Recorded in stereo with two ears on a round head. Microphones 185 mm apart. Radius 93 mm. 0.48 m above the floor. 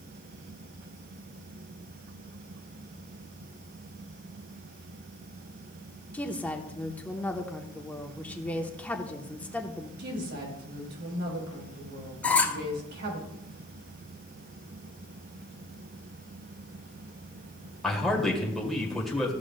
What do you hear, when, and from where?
6.1 s a woman speaking: 10° left (ahead or behind), 0.8 m
10.0 s a woman speaking: 55° right (ahead or behind), 3 m
12.2 s a squeak: 10° left (ahead or behind), 1.1 m
17.8 s a man speaking: centre (ahead or behind), 1.9 m